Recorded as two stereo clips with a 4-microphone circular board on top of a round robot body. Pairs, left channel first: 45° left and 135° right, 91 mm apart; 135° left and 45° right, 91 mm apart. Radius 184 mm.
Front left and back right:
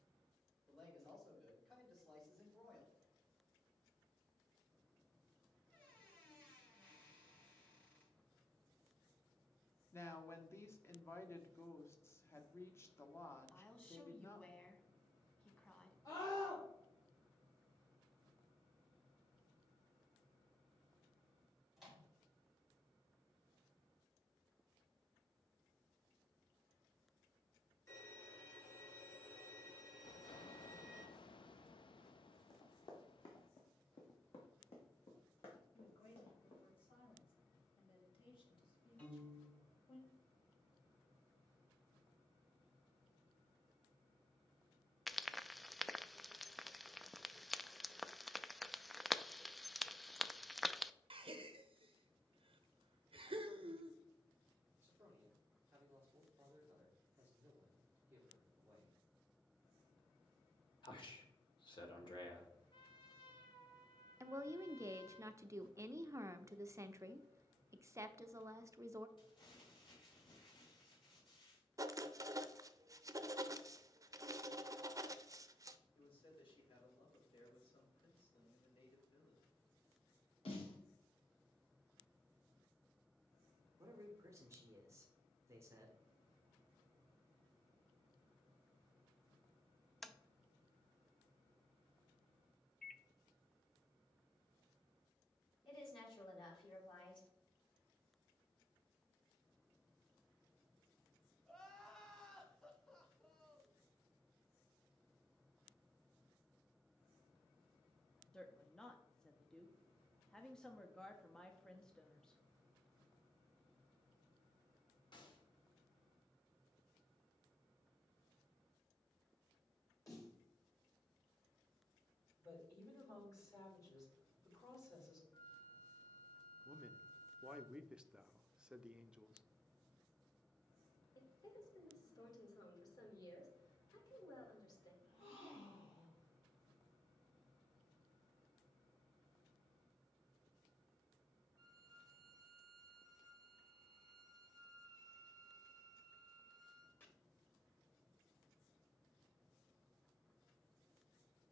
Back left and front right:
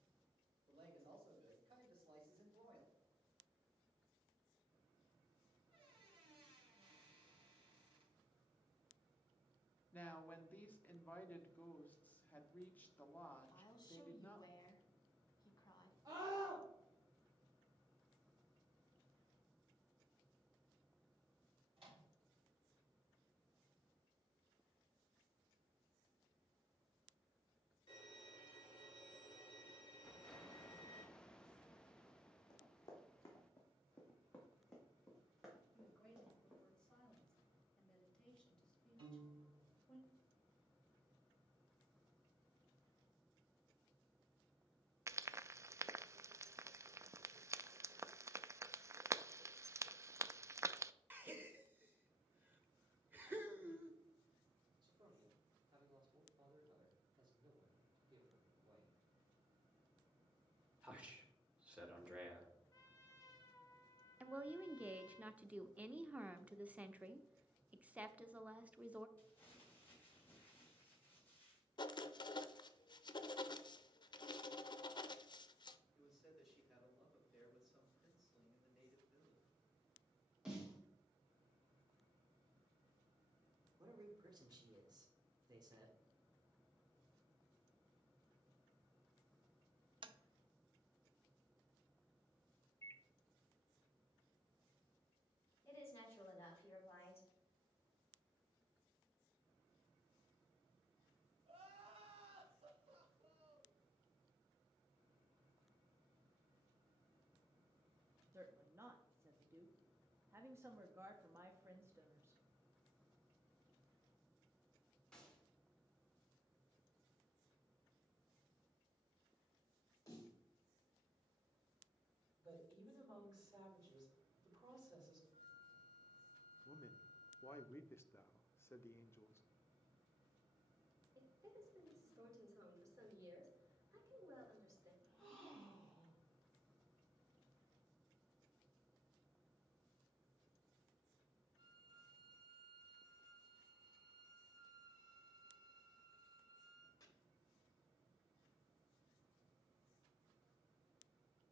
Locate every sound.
0.7 s a man speaking: 40° right, 3.5 m
5.7 s a squeak: 30° right, 3 m
9.9 s a woman speaking: 80° left, 1.3 m
13.5 s a woman speaking: 110° left, 1.9 m
16.1 s a scream: straight ahead, 2 m
21.8 s a microwave: 50° right, 3.5 m
27.9 s a violin: 100° left, 3.5 m
30.0 s an explosion: 55° left, 0.7 m
32.5 s running footsteps: 90° left, 1.6 m; by 36.7 s 35° left, 2.5 m
35.7 s a woman speaking: 55° left, 3 m
39.0 s a piano: 25° right, 3 m
45.1 s frying: 45° right, 0.5 m
51.1 s a gasp: 115° right, 0.8 m
54.8 s a man speaking: 70° right, 2.5 m
60.8 s a man speaking: 30° left, 2 m
62.7 s a trumpet: 80° left, 0.8 m
64.2 s a woman speaking: 110° right, 0.9 m
69.2 s crumpling: 70° left, 4 m
71.8 s writing: 170° left, 0.5 m
76.0 s a man speaking: 40° left, 3 m
80.5 s a snare drum: 35° left, 2.0 m
83.8 s a man speaking: 80° right, 1.9 m
90.0 s tapping: 45° right, 0.7 m
92.8 s a microwave: 130° left, 0.7 m
95.7 s a woman speaking: 75° left, 3.5 m
101.5 s crying: 40° right, 0.9 m
108.3 s a woman speaking: 30° right, 1.1 m
115.1 s a gunshot: 55° left, 2 m
120.1 s a snare drum: 90° left, 2.5 m
122.4 s a woman speaking: 5° right, 4 m
125.3 s a flute: 25° right, 1.1 m
126.7 s a man speaking: 155° left, 0.8 m
131.2 s a woman speaking: 5° left, 3 m
135.0 s a gasp: 50° left, 3.5 m
141.6 s a violin: 90° right, 0.6 m
147.0 s chopping: 105° left, 1.6 m